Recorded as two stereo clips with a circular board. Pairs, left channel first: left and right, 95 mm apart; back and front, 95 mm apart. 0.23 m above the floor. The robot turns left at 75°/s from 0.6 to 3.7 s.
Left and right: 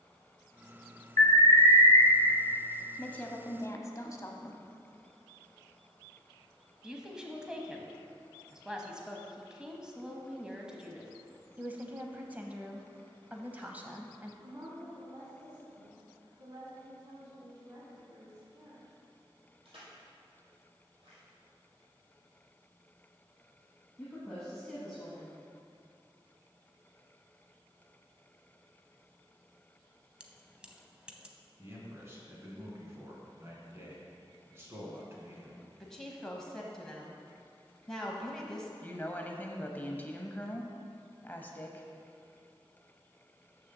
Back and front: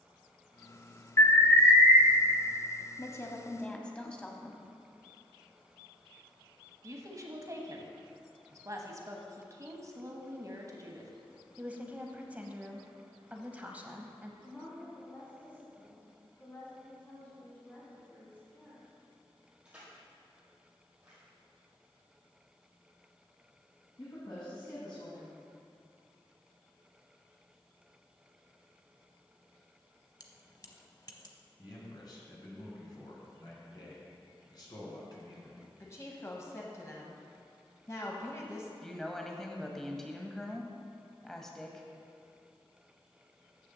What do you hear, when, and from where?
1.2 s an alarm: 130° left, 1.5 m; by 2.0 s 65° left, 1.5 m
3.0 s a woman speaking: 160° left, 1.1 m; by 4.6 s 110° left, 1.1 m
6.8 s a woman speaking: 15° right, 1.2 m
11.6 s a woman speaking: 50° right, 1.0 m
14.4 s a woman speaking: 120° right, 2 m
19.6 s crushing: 75° right, 3.5 m
24.0 s a woman speaking: 175° left, 2 m
30.2 s keys jangling: 165° right, 0.8 m
31.6 s a man speaking: 150° right, 2.5 m
35.8 s a woman speaking: 170° left, 1.0 m
38.8 s a woman speaking: 100° left, 0.9 m